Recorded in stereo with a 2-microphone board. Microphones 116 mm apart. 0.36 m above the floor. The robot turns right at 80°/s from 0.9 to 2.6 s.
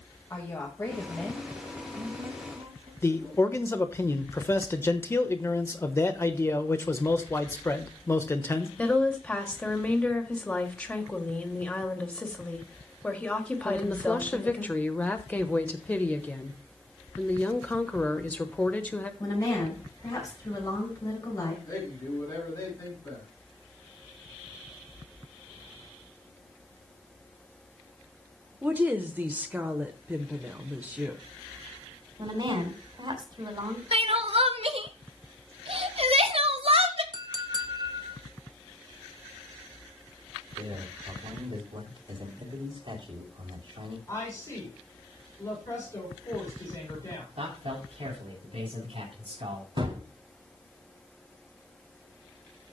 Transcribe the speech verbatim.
Are you afraid of men? The organs of opinion professed a genteel ignorance of that idea which was most widespread, most intense. Daedalus passed the remainder of his life tranquilly in the island of Sicily, where he occupied but in the flush of victory, wrath gave way to pity again. When the young conqueror is reported to have... When a man, perhaps through a long political life... They can do whatever they think best. What is the Scarlet Pimpernel, monsieur? When a man, perhaps through a long... They don't love me! They don't love me! There, along with what is an ebony statue on that shiny... I see. Lepresto forced his anger down. Doc felt carefully at the base of the captain's skull.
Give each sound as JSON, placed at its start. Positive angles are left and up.
{"t": 0.3, "sound": "a woman speaking", "azimuth_deg": 145, "distance_m": 1.7}
{"t": 3.0, "sound": "a man speaking", "side_deg": 25, "distance_m": 1.0}
{"t": 8.8, "sound": "a woman speaking", "side_deg": 15, "distance_m": 1.7}
{"t": 13.7, "sound": "a woman speaking", "side_deg": 15, "distance_m": 1.0}
{"t": 19.2, "sound": "a woman speaking", "side_deg": 30, "distance_m": 6.0}
{"t": 21.6, "sound": "a man speaking", "side_deg": 30, "distance_m": 7.5}
{"t": 28.6, "sound": "a woman speaking", "side_deg": -15, "distance_m": 0.9}
{"t": 32.2, "sound": "a woman speaking", "side_deg": -45, "distance_m": 3.0}
{"t": 33.9, "sound": "crying", "side_deg": -55, "distance_m": 0.9}
{"t": 37.1, "sound": "a clink", "side_deg": -40, "distance_m": 1.0}
{"t": 40.6, "sound": "a man speaking", "side_deg": -50, "distance_m": 3.0}
{"t": 44.1, "sound": "a woman speaking", "side_deg": 30, "distance_m": 8.5}
{"t": 47.4, "sound": "a man speaking", "side_deg": -60, "distance_m": 3.0}
{"t": 49.8, "sound": "a gunshot", "side_deg": -45, "distance_m": 1.7}